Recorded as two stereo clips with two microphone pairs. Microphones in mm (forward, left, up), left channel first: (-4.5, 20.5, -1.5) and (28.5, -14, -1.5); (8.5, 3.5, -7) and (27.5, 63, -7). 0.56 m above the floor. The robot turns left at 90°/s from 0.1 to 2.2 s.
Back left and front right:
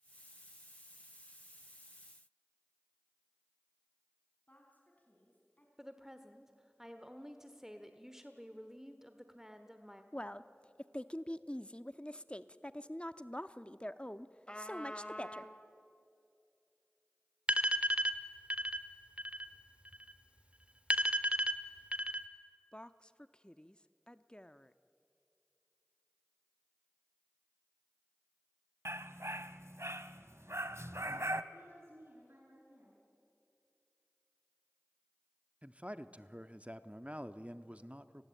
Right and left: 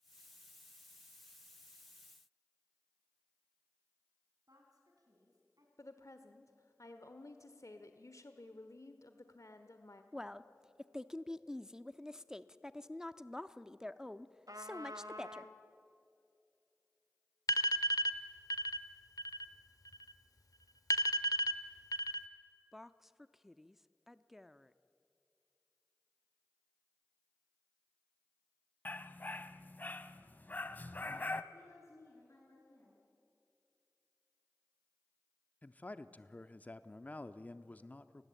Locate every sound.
4.5 s a woman speaking: 80° left, 4.5 m
5.8 s a woman speaking: 125° right, 1.3 m
10.1 s a woman speaking: 125° left, 0.6 m
14.5 s a trumpet: 65° left, 1.4 m
17.5 s an alarm: 110° right, 0.9 m
22.7 s a woman speaking: 135° left, 0.6 m
28.9 s a dog barking: 45° right, 0.8 m
31.5 s a woman speaking: 70° right, 8.5 m
35.6 s a man speaking: 70° right, 0.7 m